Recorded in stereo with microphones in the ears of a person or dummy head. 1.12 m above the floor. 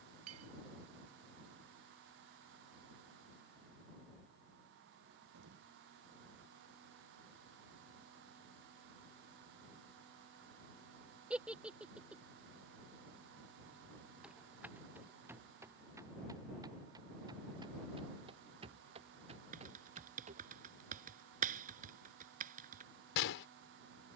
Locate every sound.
0.3 s a clink: 90° right
5.3 s an explosion: 60° right (ahead or behind)
11.3 s a giggle: 5° right (ahead or behind)
14.2 s running footsteps: 10° right (ahead or behind); by 20.5 s 45° right (ahead or behind)
19.5 s typing on a keyboard: 50° right (ahead or behind)
23.1 s a gunshot: 60° left (ahead or behind)